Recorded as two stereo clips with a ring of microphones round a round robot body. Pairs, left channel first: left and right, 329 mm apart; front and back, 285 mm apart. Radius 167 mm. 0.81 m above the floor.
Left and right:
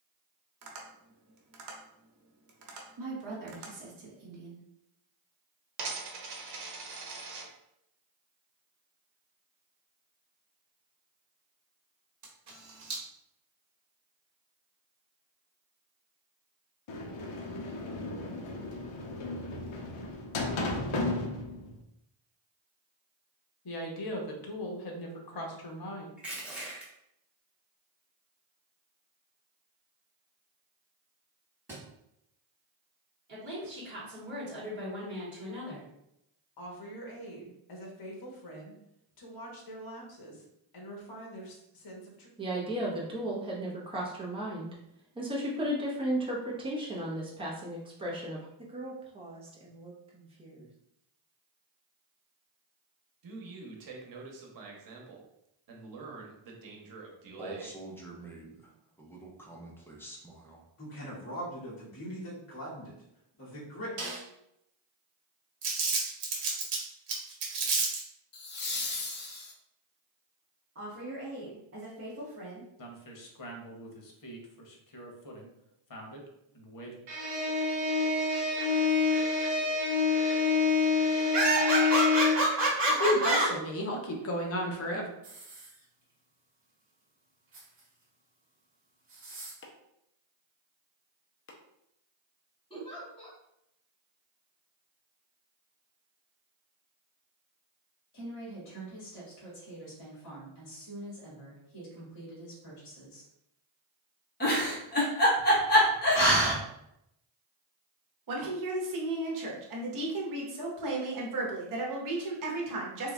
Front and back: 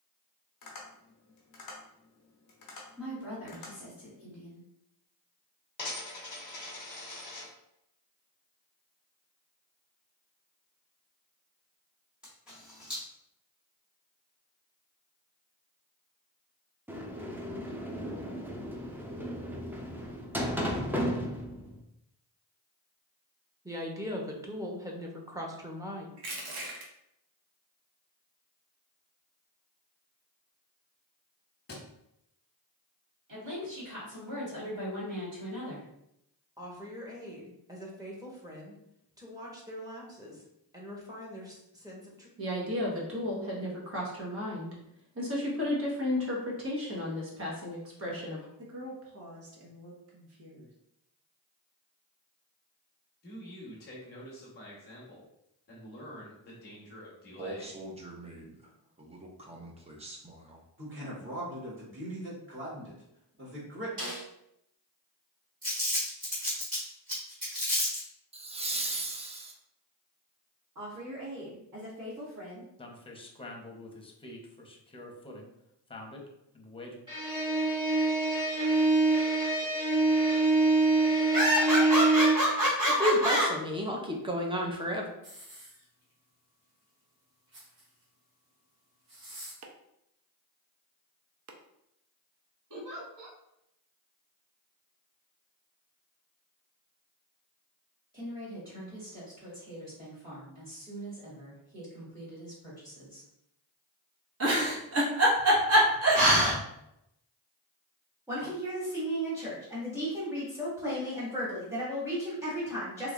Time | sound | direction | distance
0.6 | tapping | 45° right | 0.8 m
3.0 | a woman speaking | 95° right | 1.5 m
5.8 | a dropped coin | 75° right | 0.9 m
12.2 | a camera shutter | 95° right | 1.2 m
16.9 | a sliding door | 95° left | 0.5 m
23.6 | a woman speaking | 100° left | 0.9 m
26.2 | crushing | 175° right | 0.8 m
31.7 | a thud | 15° right | 0.7 m
33.3 | a woman speaking | 145° right | 1.9 m
36.6 | a woman speaking | 100° left | 1.0 m
42.4 | a woman speaking | 160° right | 1.0 m
48.6 | a woman speaking | 160° right | 0.9 m
53.2 | a man speaking | 60° right | 0.9 m
57.4 | a man speaking | 165° left | 0.6 m
60.8 | a man speaking | 135° left | 1.7 m
64.0 | a snare drum | 135° right | 2.0 m
65.6 | crumpling | 110° right | 1.2 m
68.3 | laughter | 125° left | 0.6 m
70.8 | a woman speaking | 140° right | 1.5 m
72.8 | a man speaking | 70° left | 0.8 m
77.1 | a violin | 105° right | 1.2 m
81.3 | laughter | 140° right | 1.9 m
82.9 | a woman speaking | 115° left | 0.7 m
85.2 | a hiss | 145° right | 1.3 m
89.6 | chopping | 145° left | 0.6 m
92.7 | a giggle | 165° left | 1.4 m
98.1 | a woman speaking | 120° left | 1.8 m
104.4 | a giggle | 150° left | 1.1 m
106.1 | breathing | 115° left | 1.8 m
108.3 | a woman speaking | 100° right | 1.1 m